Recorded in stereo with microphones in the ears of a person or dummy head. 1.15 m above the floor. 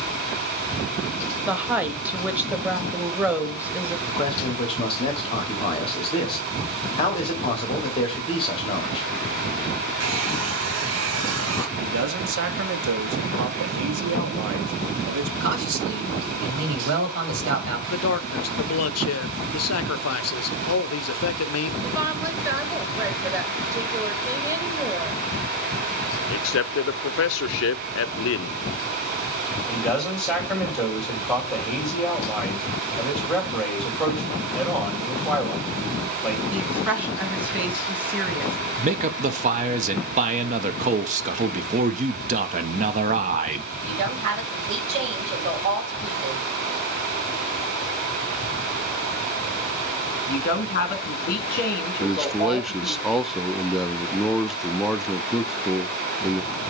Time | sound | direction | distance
1.5 | a woman speaking | 10° right (ahead or behind) | 1.3 m
4.1 | a man speaking | 35° left (ahead or behind) | 2.5 m
10.0 | a hair dryer | 75° right (ahead or behind) | 1.4 m
11.8 | a man speaking | 70° right (ahead or behind) | 1.3 m
15.4 | a man speaking | 75° right (ahead or behind) | 2.5 m
17.9 | a man speaking | 80° left | 0.7 m
21.8 | a woman speaking | 20° right (ahead or behind) | 1.5 m
26.3 | a man speaking | 65° left (ahead or behind) | 0.6 m
29.7 | a man speaking | 10° left (ahead or behind) | 3.5 m
36.5 | a woman speaking | 10° right (ahead or behind) | 1.6 m
38.8 | a man speaking | 25° right (ahead or behind) | 0.7 m
43.7 | a woman speaking | 35° right (ahead or behind) | 4.5 m
50.1 | a woman speaking | 50° left (ahead or behind) | 2 m
52.0 | a man speaking | centre (ahead or behind) | 0.5 m